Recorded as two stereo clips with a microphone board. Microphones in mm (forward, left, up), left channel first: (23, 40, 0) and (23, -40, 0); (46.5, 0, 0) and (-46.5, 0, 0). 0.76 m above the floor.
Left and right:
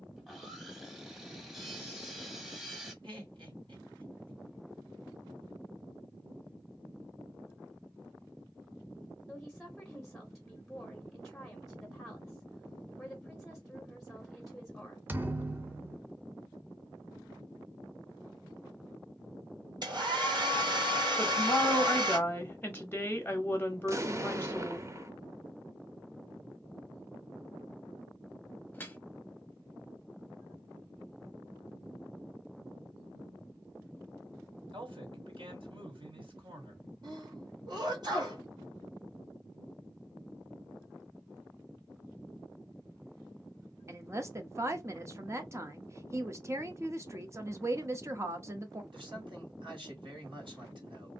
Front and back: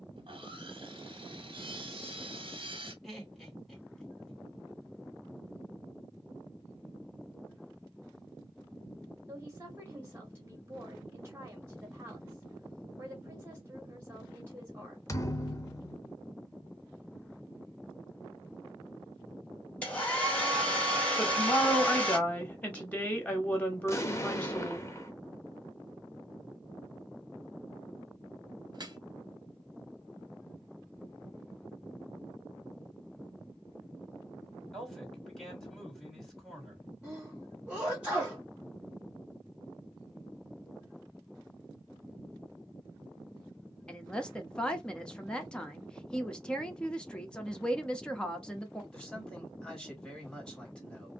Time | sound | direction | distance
0.2 | sawing | 175° right | 0.8 m
3.0 | laughter | 90° right | 2.5 m
9.3 | a woman speaking | 170° left | 1.0 m
15.1 | a thud | 35° right | 0.5 m
19.8 | a hair dryer | 75° right | 1.9 m
21.2 | a woman speaking | 55° left | 0.7 m
23.8 | an explosion | 50° right | 0.5 m
28.7 | dripping | 150° left | 0.7 m
34.7 | a man speaking | 90° right | 2 m
37.0 | a sneeze | 105° right | 1.2 m
43.9 | a woman speaking | 70° right | 0.6 m
48.9 | a man speaking | 80° right | 1.9 m